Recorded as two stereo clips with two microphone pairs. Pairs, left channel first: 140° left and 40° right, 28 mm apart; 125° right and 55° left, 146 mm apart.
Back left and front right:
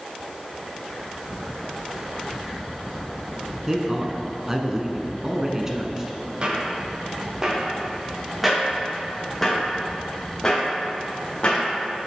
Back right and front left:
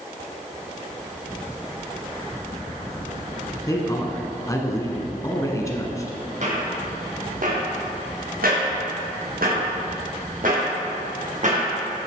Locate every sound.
3.7 s a man speaking: 90° right, 1.1 m
6.4 s footsteps: 20° left, 3 m; by 11.7 s 85° left, 3.5 m